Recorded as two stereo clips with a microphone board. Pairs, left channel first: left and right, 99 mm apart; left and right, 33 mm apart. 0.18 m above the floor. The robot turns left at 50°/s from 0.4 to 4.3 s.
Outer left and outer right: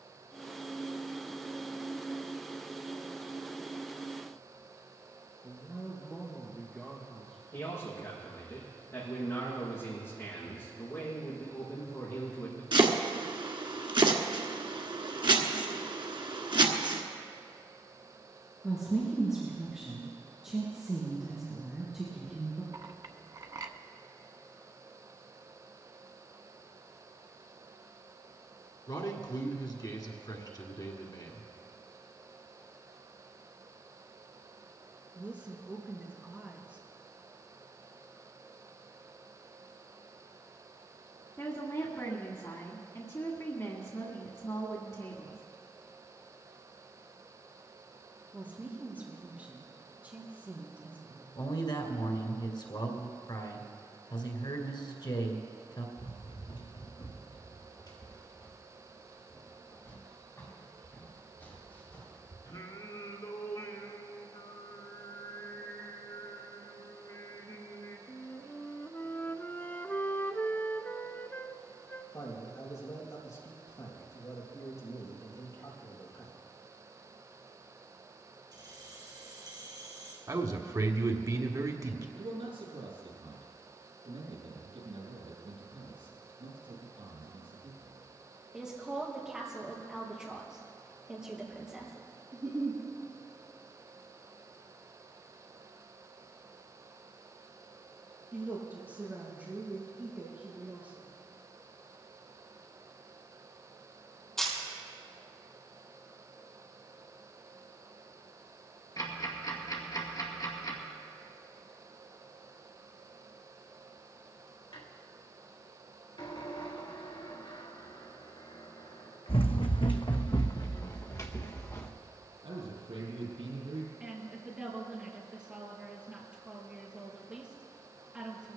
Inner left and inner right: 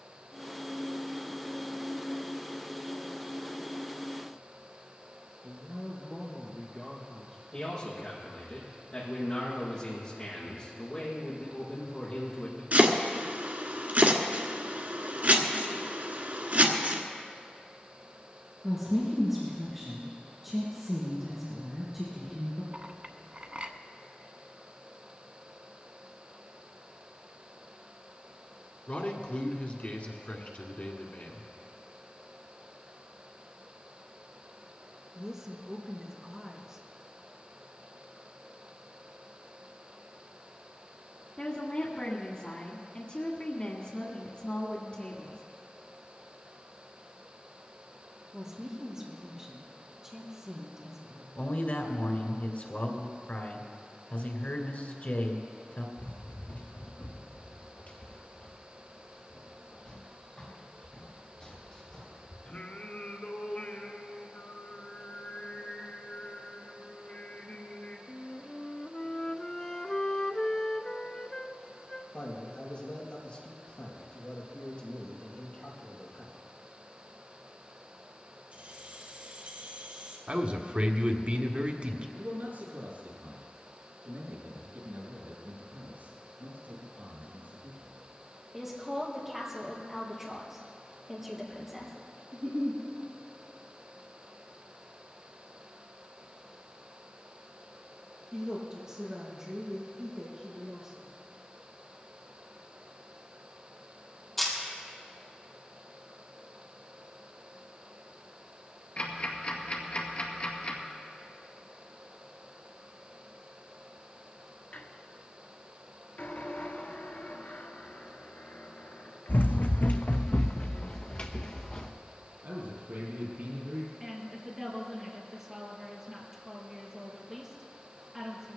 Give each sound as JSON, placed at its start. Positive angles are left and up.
{"t": 5.4, "sound": "a man speaking", "side_deg": 10, "distance_m": 2.5}
{"t": 7.5, "sound": "a man speaking", "side_deg": 30, "distance_m": 6.5}
{"t": 12.7, "sound": "chopping", "side_deg": -60, "distance_m": 1.4}
{"t": 18.6, "sound": "a woman speaking", "side_deg": -5, "distance_m": 3.5}
{"t": 22.7, "sound": "a clink", "side_deg": -45, "distance_m": 0.8}
{"t": 28.9, "sound": "a man speaking", "side_deg": 50, "distance_m": 2.0}
{"t": 35.1, "sound": "a woman speaking", "side_deg": -15, "distance_m": 2.5}
{"t": 41.4, "sound": "a woman speaking", "side_deg": 35, "distance_m": 1.8}
{"t": 48.3, "sound": "a woman speaking", "side_deg": -15, "distance_m": 3.5}
{"t": 51.4, "sound": "a man speaking", "side_deg": 55, "distance_m": 2.5}
{"t": 56.0, "sound": "running footsteps", "side_deg": 75, "distance_m": 3.0}
{"t": 62.5, "sound": "singing", "side_deg": 45, "distance_m": 1.7}
{"t": 68.1, "sound": "a flute", "side_deg": 25, "distance_m": 0.5}
{"t": 72.1, "sound": "a man speaking", "side_deg": 35, "distance_m": 4.5}
{"t": 78.5, "sound": "keys jangling", "side_deg": -45, "distance_m": 3.0}
{"t": 80.3, "sound": "a man speaking", "side_deg": -40, "distance_m": 1.4}
{"t": 82.2, "sound": "a man speaking", "side_deg": -80, "distance_m": 7.0}
{"t": 88.5, "sound": "a woman speaking", "side_deg": -5, "distance_m": 3.5}
{"t": 92.3, "sound": "a giggle", "side_deg": -40, "distance_m": 6.5}
{"t": 98.3, "sound": "a woman speaking", "side_deg": -20, "distance_m": 6.0}
{"t": 104.4, "sound": "a camera shutter", "side_deg": 5, "distance_m": 3.5}
{"t": 109.0, "sound": "ticking", "side_deg": 45, "distance_m": 2.0}
{"t": 114.7, "sound": "a squeak", "side_deg": 65, "distance_m": 1.5}
{"t": 119.3, "sound": "running footsteps", "side_deg": 80, "distance_m": 0.7}
{"t": 122.4, "sound": "a man speaking", "side_deg": -75, "distance_m": 4.5}
{"t": 124.0, "sound": "a woman speaking", "side_deg": -10, "distance_m": 4.5}